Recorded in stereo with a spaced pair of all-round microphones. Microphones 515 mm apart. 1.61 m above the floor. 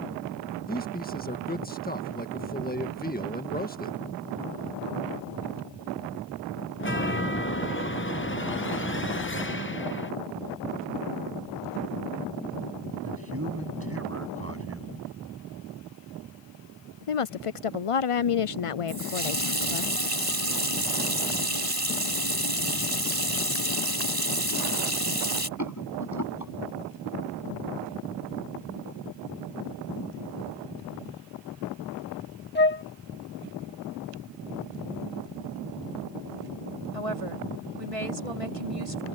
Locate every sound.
0.6 s a man speaking: 15° left (ahead or behind)
6.8 s a chime: 25° left (ahead or behind)
13.0 s a man speaking: 25° right (ahead or behind)
17.1 s a woman speaking: 75° left (ahead or behind)
18.9 s a running tap: 85° right
25.6 s a rattle: 30° left (ahead or behind)
32.5 s a flute: 20° left (ahead or behind)
36.9 s a woman speaking: 85° right